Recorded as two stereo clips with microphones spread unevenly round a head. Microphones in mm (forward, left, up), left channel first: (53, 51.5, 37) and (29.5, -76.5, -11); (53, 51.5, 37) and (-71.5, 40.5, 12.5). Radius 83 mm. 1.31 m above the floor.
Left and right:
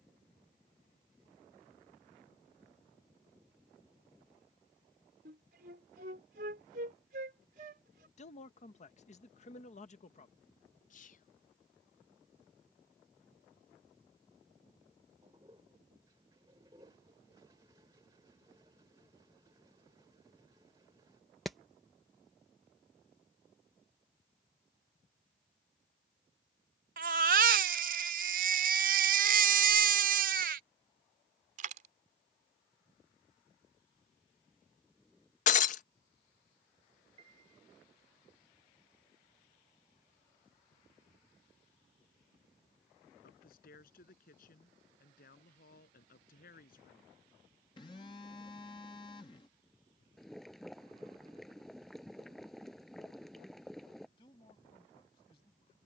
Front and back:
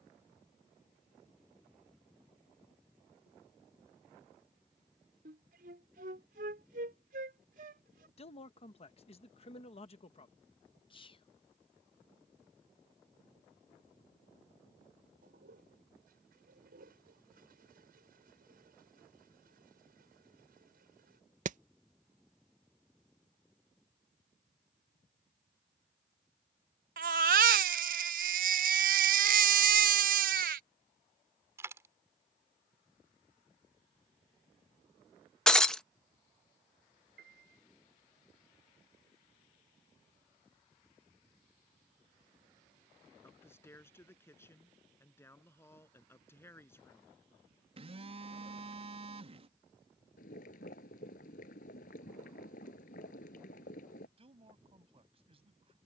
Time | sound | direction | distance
5.2 | a flute | 140° right | ?
8.2 | a man speaking | 45° left | ?
10.9 | whispering | 55° left | ?
15.2 | a toilet flushing | 175° right | ?
21.4 | hammering | 170° left | ?
27.0 | a baby crying | 140° right | ?
31.6 | a dropped coin | 95° right | ?
35.5 | breaking glass | 85° left | ?
37.2 | a piano | 165° right | ?
43.2 | a man speaking | 75° left | ?
47.8 | a phone buzzing | 140° left | ?
50.2 | boiling | straight ahead | ?
54.2 | a man speaking | 140° left | ?